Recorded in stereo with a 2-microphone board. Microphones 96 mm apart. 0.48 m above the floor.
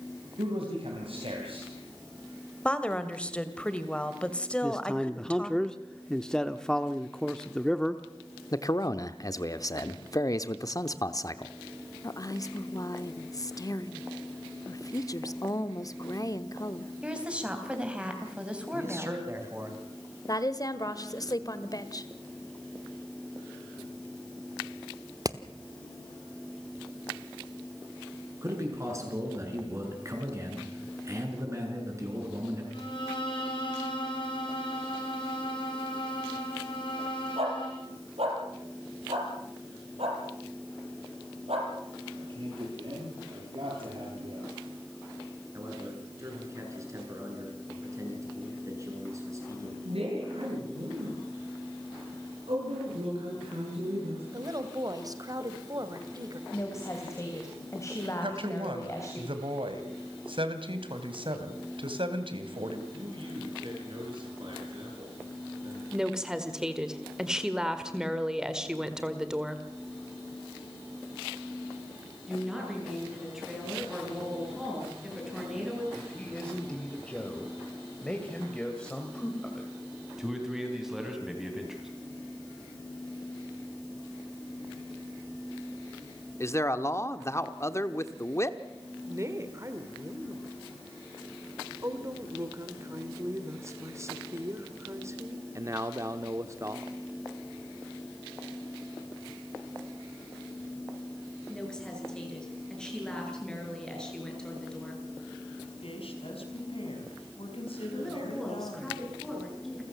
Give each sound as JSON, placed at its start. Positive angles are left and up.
{"t": 0.4, "sound": "a man speaking", "side_deg": -70, "distance_m": 4.0}
{"t": 2.6, "sound": "a woman speaking", "side_deg": 10, "distance_m": 1.8}
{"t": 4.6, "sound": "a man speaking", "side_deg": 5, "distance_m": 0.7}
{"t": 8.5, "sound": "a man speaking", "side_deg": 40, "distance_m": 0.8}
{"t": 12.0, "sound": "a woman speaking", "side_deg": 40, "distance_m": 0.9}
{"t": 17.0, "sound": "a woman speaking", "side_deg": -10, "distance_m": 3.5}
{"t": 18.7, "sound": "a man speaking", "side_deg": -25, "distance_m": 4.0}
{"t": 20.3, "sound": "a woman speaking", "side_deg": 40, "distance_m": 1.5}
{"t": 25.2, "sound": "hammering", "side_deg": -40, "distance_m": 1.1}
{"t": 28.4, "sound": "a man speaking", "side_deg": -30, "distance_m": 5.5}
{"t": 32.7, "sound": "a violin", "side_deg": 60, "distance_m": 5.5}
{"t": 37.4, "sound": "a dog barking", "side_deg": -90, "distance_m": 5.0}
{"t": 42.1, "sound": "a man speaking", "side_deg": -60, "distance_m": 10.0}
{"t": 45.5, "sound": "a man speaking", "side_deg": -30, "distance_m": 7.5}
{"t": 49.9, "sound": "a woman speaking", "side_deg": -75, "distance_m": 8.5}
{"t": 54.3, "sound": "a woman speaking", "side_deg": -40, "distance_m": 2.0}
{"t": 56.5, "sound": "a woman speaking", "side_deg": 30, "distance_m": 3.0}
{"t": 58.2, "sound": "a woman speaking", "side_deg": -60, "distance_m": 2.5}
{"t": 62.9, "sound": "a man speaking", "side_deg": -55, "distance_m": 10.0}
{"t": 65.9, "sound": "a woman speaking", "side_deg": -5, "distance_m": 1.6}
{"t": 72.3, "sound": "a woman speaking", "side_deg": -5, "distance_m": 8.0}
{"t": 75.9, "sound": "a man speaking", "side_deg": 10, "distance_m": 2.5}
{"t": 80.2, "sound": "a man speaking", "side_deg": -5, "distance_m": 3.5}
{"t": 86.4, "sound": "a man speaking", "side_deg": 30, "distance_m": 1.1}
{"t": 89.1, "sound": "a woman speaking", "side_deg": -30, "distance_m": 1.7}
{"t": 95.5, "sound": "a man speaking", "side_deg": -30, "distance_m": 0.9}
{"t": 101.5, "sound": "a woman speaking", "side_deg": 10, "distance_m": 7.0}
{"t": 105.6, "sound": "a woman speaking", "side_deg": 75, "distance_m": 5.0}
{"t": 107.9, "sound": "a woman speaking", "side_deg": 5, "distance_m": 8.5}